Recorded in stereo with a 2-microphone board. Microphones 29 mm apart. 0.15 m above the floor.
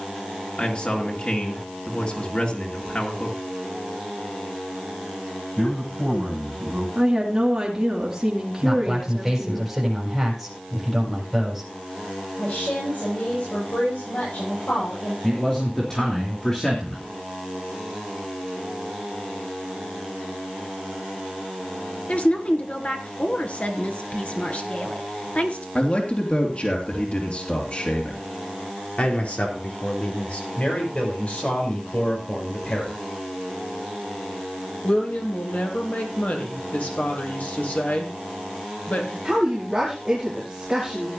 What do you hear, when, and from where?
0.6 s a man speaking: 35° left (ahead or behind), 2.5 m
5.6 s a man speaking: 5° left (ahead or behind), 9 m
7.0 s a woman speaking: 10° right (ahead or behind), 3 m
8.6 s a man speaking: centre (ahead or behind), 7 m
12.4 s a woman speaking: 80° left, 8.5 m
15.2 s a man speaking: 20° left (ahead or behind), 2.5 m
22.1 s a woman speaking: 45° left (ahead or behind), 1.8 m
25.8 s a man speaking: 40° left (ahead or behind), 2.5 m
29.0 s a man speaking: 55° left (ahead or behind), 3.5 m
30.6 s a man speaking: 50° left (ahead or behind), 5 m
34.8 s a woman speaking: 70° left (ahead or behind), 3.5 m
39.2 s a woman speaking: 5° right (ahead or behind), 4.5 m